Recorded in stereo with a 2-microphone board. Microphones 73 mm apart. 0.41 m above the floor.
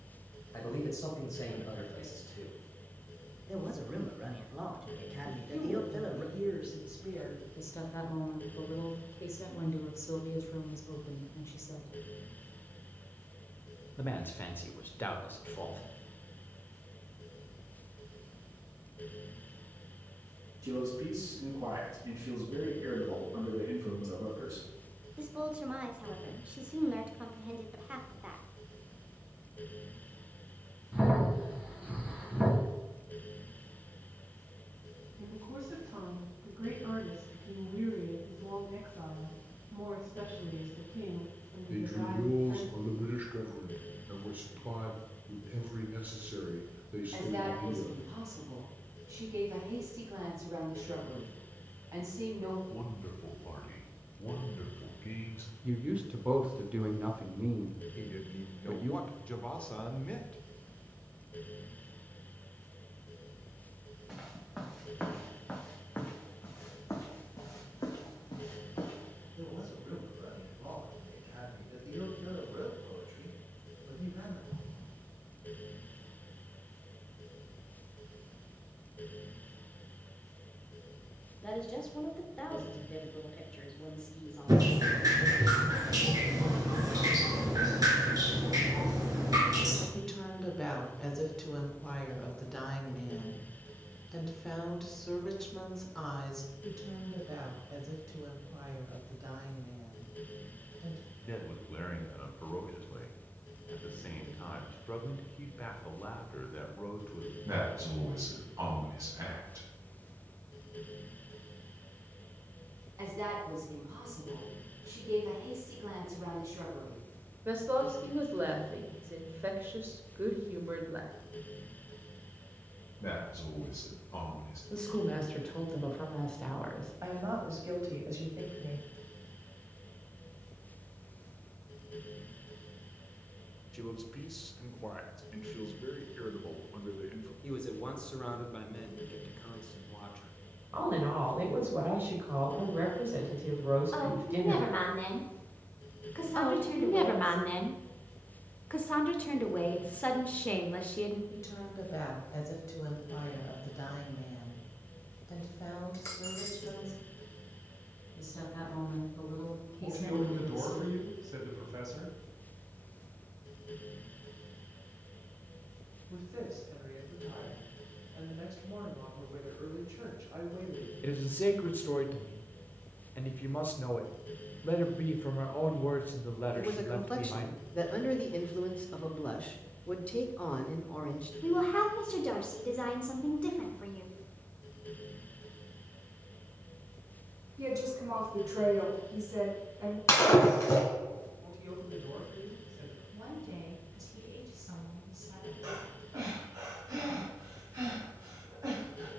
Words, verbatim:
I believe it's something the same in other places too. There was a rumor running at large in the academy that the old fellow. Years in despair. Just at that moment, the little casement window of Sylvia's room was open, and she said, The man's fancy was doubtless at fault. He loves peace and quiet, and feels very irritable under the influence of others. This bold surmise, however, she soon learned to comprehend it but half the fact. In the course of time, the great artist became weary of his long exile, more especially as the king, They drew rules on the British government and were supplied with every necessary they still needed. As that was impossible, she gave a hasty glance around the shrubbery, and seeing no wonderful party, wonderful games. You used to boast of doing nothing mean. He didn't even know you... what Javasan meant. There was a rumor running at large in the academy that the old fellow wrote poetry, but he ran the poem. That is just one of the thousands of vivid little pictures one sees on the He turned about as if to inquire of the dying man, and found Sir Richmond's eyes. He turned about as if to inquire of the dying man, and Ned was glaring at him ferociously, at the same time struggling to keep back the laughter that rose to his... That's always an ominous act. As that was impossible, she gave a hasty glance around the shrubbery. Veslovsky was laughing, his infectious, good-humored laugh. That's always an ominous... The schoolmaster told them of her last hours. I am not as guilty as you think me. He loves peace and quiet, and feels very irritable under the influence. He was at once surrounded by men who kept a constant watch on him. All in all, it was what I should call a representative roast beef oh, dinner. Never mind then. Cassandra oh, turned away. Never mind then. Cassandra turned away in sudden shame lest she had... He turned about as if to inquire of the dying man, and found Sir Richmond's... Just at that moment, the little casement... Won't he open the door for you? Said the professor. With this, Henriette retired, and the next morning on her way to early church, I waited. It is a sacred story to me, and if you must know it, let it be from her own words in the letter she left behind. It was a complexion that, under the influence of a blush, would take on an orange... We will have Mister Darcy design something different for you. He had just come off the trail, he said, and... Won't he open the door for you? Said the... One day, as he ate someone, he sat up.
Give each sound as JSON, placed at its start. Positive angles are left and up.
{"t": 0.5, "sound": "a man speaking", "side_deg": 55, "distance_m": 1.9}
{"t": 3.5, "sound": "a man speaking", "side_deg": -10, "distance_m": 0.8}
{"t": 5.2, "sound": "a woman speaking", "side_deg": -25, "distance_m": 3.0}
{"t": 7.6, "sound": "a woman speaking", "side_deg": 45, "distance_m": 1.2}
{"t": 14.0, "sound": "a man speaking", "side_deg": 30, "distance_m": 0.9}
{"t": 20.6, "sound": "a man speaking", "side_deg": -70, "distance_m": 4.0}
{"t": 25.2, "sound": "a woman speaking", "side_deg": -20, "distance_m": 0.7}
{"t": 30.9, "sound": "a crack", "side_deg": -15, "distance_m": 2.0}
{"t": 35.2, "sound": "a woman speaking", "side_deg": -60, "distance_m": 2.5}
{"t": 41.7, "sound": "a man speaking", "side_deg": -25, "distance_m": 1.0}
{"t": 47.1, "sound": "a woman speaking", "side_deg": -55, "distance_m": 2.5}
{"t": 52.7, "sound": "a man speaking", "side_deg": 35, "distance_m": 1.0}
{"t": 55.6, "sound": "a man speaking", "side_deg": -20, "distance_m": 0.8}
{"t": 58.0, "sound": "a man speaking", "side_deg": 15, "distance_m": 0.8}
{"t": 64.1, "sound": "footsteps", "side_deg": -5, "distance_m": 2.5}
{"t": 69.4, "sound": "a man speaking", "side_deg": -65, "distance_m": 3.5}
{"t": 74.5, "sound": "an explosion", "side_deg": -70, "distance_m": 3.5}
{"t": 81.4, "sound": "a woman speaking", "side_deg": 15, "distance_m": 1.4}
{"t": 84.5, "sound": "dripping", "side_deg": -65, "distance_m": 2.5}
{"t": 89.9, "sound": "a woman speaking", "side_deg": 5, "distance_m": 1.4}
{"t": 96.6, "sound": "a woman speaking", "side_deg": -60, "distance_m": 1.6}
{"t": 101.2, "sound": "a man speaking", "side_deg": 25, "distance_m": 1.1}
{"t": 107.5, "sound": "a man speaking", "side_deg": -60, "distance_m": 3.5}
{"t": 113.0, "sound": "a woman speaking", "side_deg": -60, "distance_m": 4.0}
{"t": 117.5, "sound": "a woman speaking", "side_deg": -30, "distance_m": 1.2}
{"t": 123.0, "sound": "a man speaking", "side_deg": 45, "distance_m": 1.6}
{"t": 124.7, "sound": "a woman speaking", "side_deg": 15, "distance_m": 1.4}
{"t": 127.0, "sound": "a woman speaking", "side_deg": -50, "distance_m": 2.0}
{"t": 133.7, "sound": "a man speaking", "side_deg": 0, "distance_m": 0.9}
{"t": 137.4, "sound": "a man speaking", "side_deg": 15, "distance_m": 0.9}
{"t": 140.7, "sound": "a woman speaking", "side_deg": -30, "distance_m": 2.0}
{"t": 143.9, "sound": "a woman speaking", "side_deg": 30, "distance_m": 1.3}
{"t": 146.3, "sound": "a woman speaking", "side_deg": 25, "distance_m": 0.8}
{"t": 151.3, "sound": "a woman speaking", "side_deg": 50, "distance_m": 2.0}
{"t": 155.9, "sound": "a dropped coin", "side_deg": 45, "distance_m": 1.1}
{"t": 158.2, "sound": "a woman speaking", "side_deg": 40, "distance_m": 3.0}
{"t": 159.8, "sound": "a man speaking", "side_deg": -65, "distance_m": 2.0}
{"t": 166.1, "sound": "a woman speaking", "side_deg": -55, "distance_m": 2.5}
{"t": 171.0, "sound": "a man speaking", "side_deg": 30, "distance_m": 0.9}
{"t": 176.5, "sound": "a man speaking", "side_deg": 20, "distance_m": 0.8}
{"t": 181.4, "sound": "a woman speaking", "side_deg": 20, "distance_m": 0.9}
{"t": 187.6, "sound": "a woman speaking", "side_deg": -60, "distance_m": 3.0}
{"t": 190.1, "sound": "breaking glass", "side_deg": 45, "distance_m": 1.9}
{"t": 191.4, "sound": "a man speaking", "side_deg": -60, "distance_m": 2.5}
{"t": 193.1, "sound": "a woman speaking", "side_deg": -60, "distance_m": 3.5}
{"t": 195.6, "sound": "breathing", "side_deg": -60, "distance_m": 3.0}